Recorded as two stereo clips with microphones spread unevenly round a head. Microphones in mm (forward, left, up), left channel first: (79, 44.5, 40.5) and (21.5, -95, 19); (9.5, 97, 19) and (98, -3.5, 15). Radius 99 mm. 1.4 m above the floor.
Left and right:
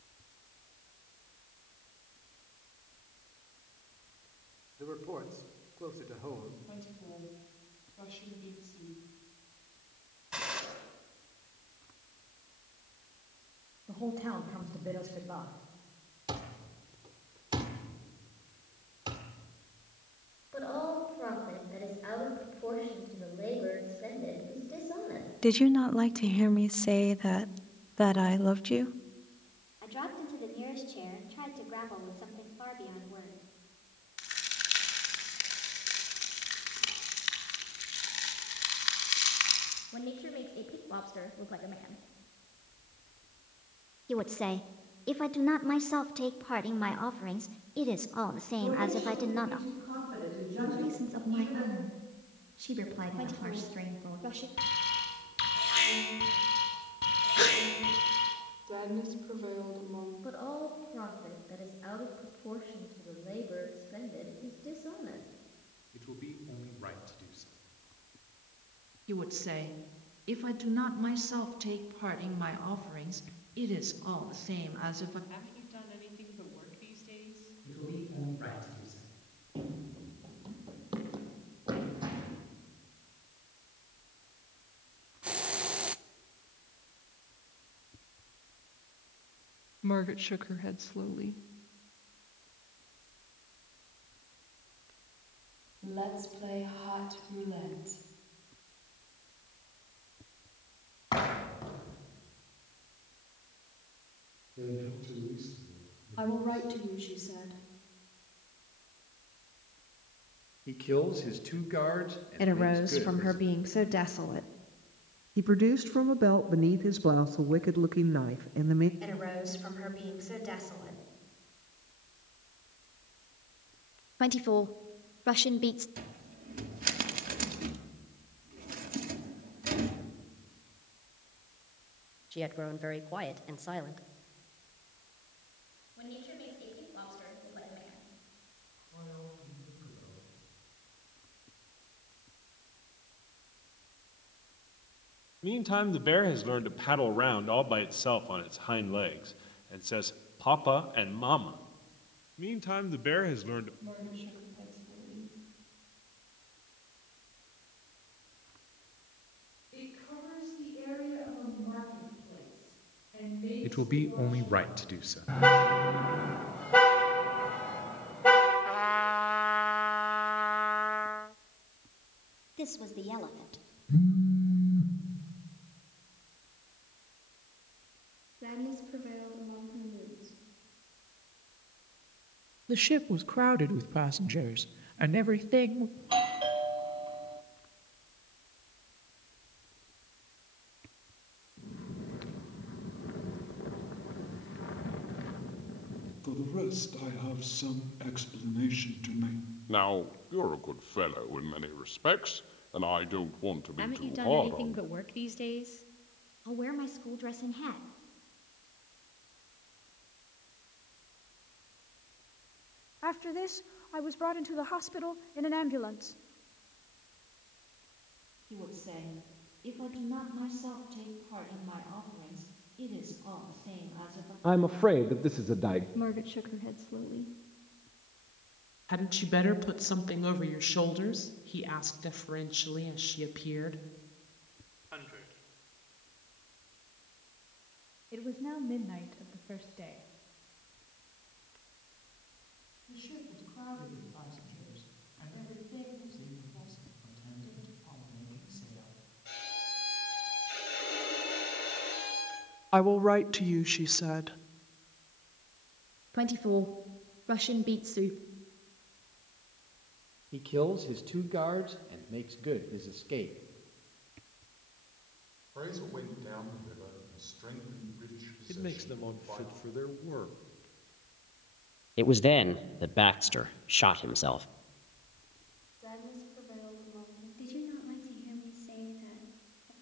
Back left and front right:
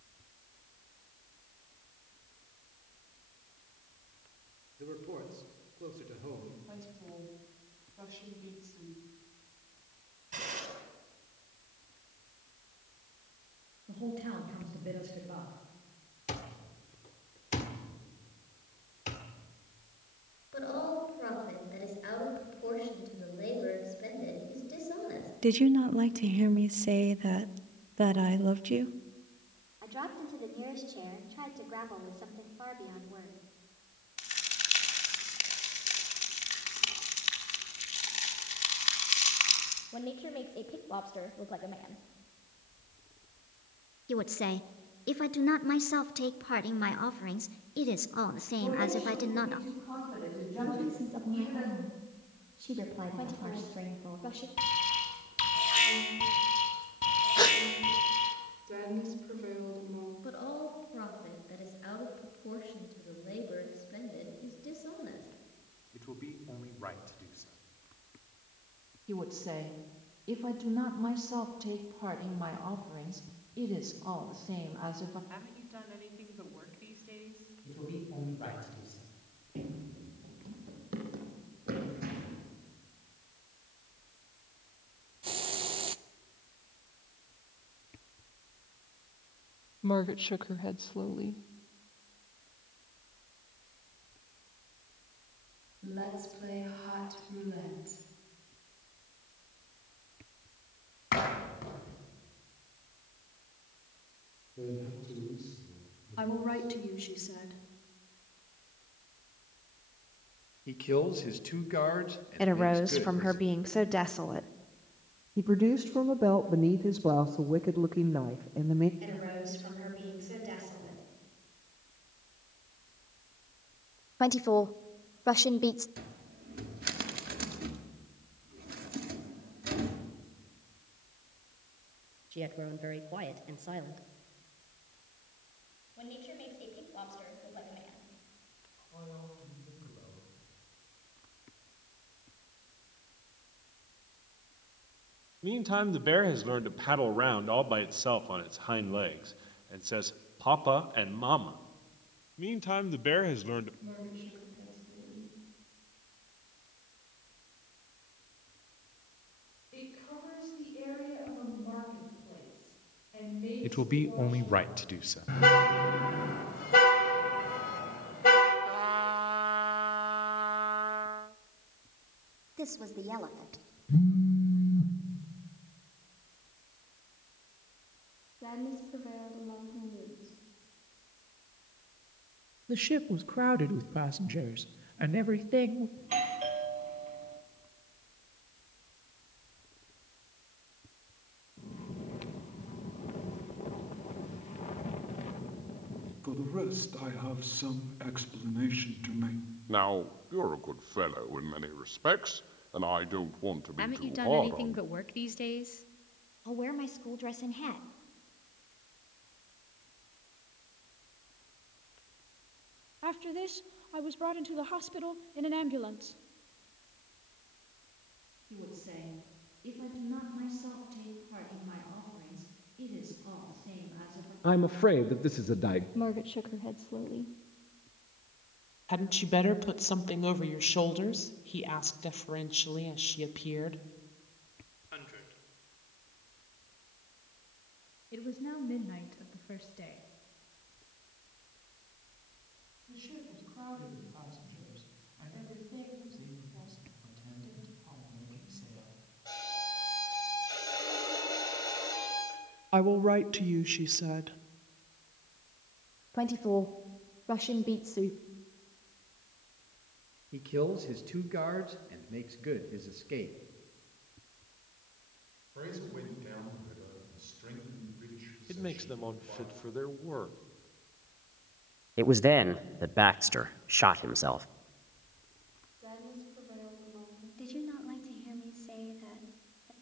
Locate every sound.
4.8 s a man speaking: 40° right, 3.5 m
6.7 s a woman speaking: 20° left, 9.5 m
10.3 s a gunshot: 25° right, 8.5 m
13.9 s a man speaking: 40° right, 3 m
16.3 s an alarm clock: 175° left, 1.7 m
20.5 s a woman speaking: 150° left, 5.5 m
25.4 s a woman speaking: 15° right, 0.7 m
29.8 s a woman speaking: 10° left, 4.5 m
34.2 s a crack: 100° left, 3.5 m
39.9 s a woman speaking: 80° left, 1.8 m
44.1 s a woman speaking: 155° left, 0.8 m
48.6 s a woman speaking: 150° right, 8.5 m
50.7 s a woman speaking: 115° right, 2 m
53.2 s a woman speaking: 165° right, 2.5 m
54.6 s an alarm: 110° left, 3 m
57.4 s a gasp: 70° left, 1.7 m
58.7 s a woman speaking: 55° right, 5 m
60.2 s a woman speaking: 145° left, 3 m
65.9 s a man speaking: 60° left, 3 m
69.1 s a woman speaking: 120° right, 1.8 m
75.3 s a woman speaking: 25° left, 4 m
77.6 s a man speaking: 85° left, 9 m
79.5 s running footsteps: 55° right, 2 m; by 82.5 s 50° right, 6 m
85.2 s a hiss: 20° right, 0.5 m
89.8 s a woman speaking: 75° left, 0.6 m
95.8 s a woman speaking: 65° right, 9 m
101.1 s a door slam: 135° left, 7 m
104.6 s a man speaking: 155° right, 4.5 m
106.2 s a woman speaking: 130° left, 3 m
110.7 s a man speaking: 115° left, 1.6 m
112.4 s a woman speaking: 45° left, 0.8 m
115.4 s a woman speaking: 125° right, 0.6 m
119.0 s a woman speaking: 20° right, 8.5 m
124.2 s a woman speaking: 65° left, 0.5 m
126.0 s a cupboard door: 85° right, 1.7 m
132.3 s a woman speaking: 25° right, 1.3 m
136.0 s a woman speaking: 100° left, 7.5 m
138.8 s a man speaking: 90° left, 8 m
145.4 s a man speaking: 10° left, 1.0 m
152.4 s a man speaking: 105° left, 0.6 m
153.8 s a woman speaking: 60° right, 8.5 m
159.7 s a woman speaking: 110° left, 8.5 m
163.6 s a man speaking: 110° left, 1.0 m
165.3 s a car horn: 150° left, 3 m
168.7 s a trumpet: 20° right, 0.5 m
172.6 s a woman speaking: 20° left, 2.5 m
173.9 s a phone buzzing: 110° left, 1.2 m
178.4 s a woman speaking: 160° right, 3.5 m
182.7 s a woman speaking: 90° right, 0.6 m
186.0 s a doorbell: 65° right, 1.7 m
191.6 s snoring: 95° left, 1.5 m
196.2 s a man speaking: 25° left, 3 m
199.7 s a man speaking: 10° left, 0.7 m
203.8 s a woman speaking: 120° left, 0.8 m
206.4 s a woman speaking: 105° left, 1.6 m
213.0 s a woman speaking: 5° right, 0.8 m
218.5 s a woman speaking: 60° right, 3 m
224.4 s a man speaking: 160° left, 0.5 m
225.9 s a woman speaking: 80° left, 0.8 m
228.9 s a woman speaking: 90° left, 1.4 m
234.9 s a man speaking: 165° left, 3 m
238.1 s a woman speaking: 160° left, 1.3 m
242.9 s a woman speaking: 10° left, 9.5 m
249.2 s a violin: 70° left, 6.5 m
252.7 s a woman speaking: 20° right, 0.8 m
256.1 s a woman speaking: 155° right, 0.7 m
260.3 s a man speaking: 55° right, 1.1 m
265.6 s a man speaking: 50° right, 6.5 m
268.5 s a man speaking: 50° left, 1.4 m
272.0 s a man speaking: 20° left, 0.6 m
275.8 s a woman speaking: 5° left, 7.5 m
277.4 s a woman speaking: 45° left, 4 m